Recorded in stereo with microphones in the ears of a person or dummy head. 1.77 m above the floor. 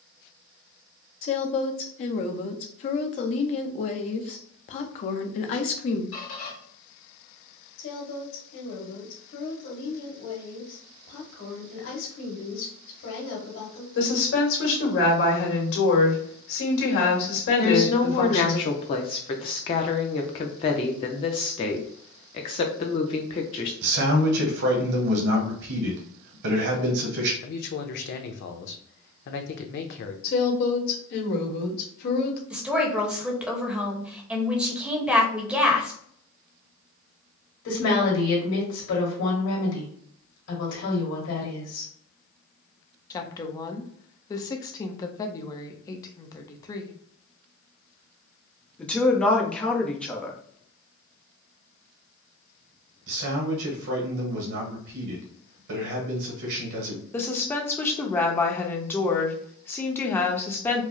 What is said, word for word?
Sailboats and rowboats furrow the lenient waves, popcorn and ice cream. Sailboats and rowboats furrow the lenient waves, popcorn and ice cream booths sprang up about the... The suspense which the rabbi had endured seemed to have suspended There's no the more natural of... place for the scattering of confetti than this state, except the moving pictures. The sound which had frightened them was not repeated, but it had been sufficient. A mutual understanding follows, and I think it may carry... Sailboats and rowboats furrowed... The Story Girl slipped over home, and when she came back we gasped. This malady admits but of one remedy. I will tell you what that is. Chapter one, the sixteenth of February, eighteen thirty-three. The two had not encountered each other. The sound which had frightened them was not repeated, but it had been sufficient as it... The suspense which the rabbi had endured seemed to have suspended...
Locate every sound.
1.2 s a woman speaking: 35° left (ahead or behind), 0.6 m
6.1 s a squeak: 65° left (ahead or behind), 1.8 m
7.8 s a woman speaking: 75° left (ahead or behind), 1.9 m
13.9 s a woman speaking: 75° left (ahead or behind), 1.7 m
17.6 s a woman speaking: 20° left (ahead or behind), 0.5 m
23.8 s a man speaking: 60° right (ahead or behind), 1.0 m
27.4 s a man speaking: 60° left (ahead or behind), 0.7 m
30.2 s a woman speaking: 55° left (ahead or behind), 1.3 m
32.5 s a woman speaking: 5° right (ahead or behind), 1.0 m
37.6 s a woman speaking: 80° left, 1.8 m
43.1 s a woman speaking: 20° left (ahead or behind), 0.6 m
48.8 s a woman speaking: 5° left (ahead or behind), 0.8 m
53.1 s a man speaking: 55° right (ahead or behind), 1.2 m
57.1 s a woman speaking: 15° left (ahead or behind), 0.8 m